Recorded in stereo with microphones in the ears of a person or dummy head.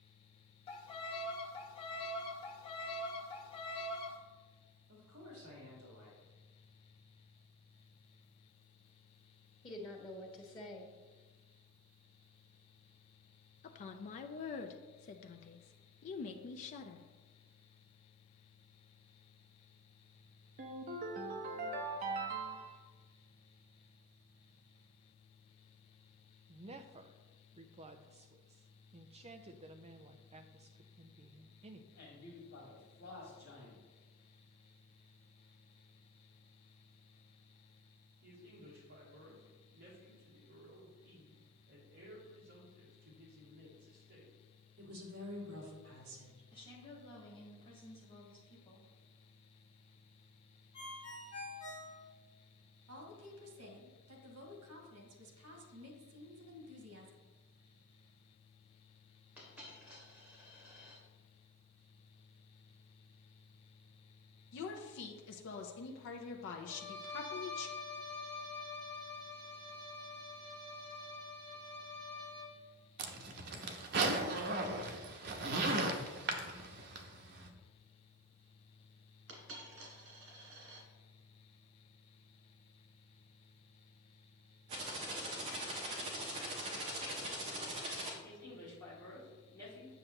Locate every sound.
0.7 s a violin: 35° left (ahead or behind), 1.2 m
4.9 s a man speaking: 75° right (ahead or behind), 1.8 m
9.6 s a woman speaking: 30° left (ahead or behind), 1.4 m
13.6 s a woman speaking: 45° left (ahead or behind), 0.5 m
20.6 s a ringtone: 35° right (ahead or behind), 0.6 m
26.5 s a woman speaking: 30° right (ahead or behind), 0.5 m
32.0 s a man speaking: 65° left (ahead or behind), 3 m
38.2 s a man speaking: 50° right (ahead or behind), 3 m
44.8 s a woman speaking: 60° right (ahead or behind), 2.5 m
46.5 s a woman speaking: 25° left (ahead or behind), 1.7 m
50.7 s a ringtone: 35° left (ahead or behind), 2 m
52.9 s a woman speaking: 75° right (ahead or behind), 1.6 m
59.4 s a dropped coin: 10° right (ahead or behind), 2.5 m
64.5 s a woman speaking: 75° left (ahead or behind), 0.8 m
66.7 s a violin: 20° left (ahead or behind), 2.5 m
73.0 s a zipper: 55° right (ahead or behind), 0.8 m
79.3 s a dropped coin: 70° right (ahead or behind), 2.0 m
84.7 s typing on a keyboard: 30° right (ahead or behind), 1.2 m
88.2 s a man speaking: 15° left (ahead or behind), 2.5 m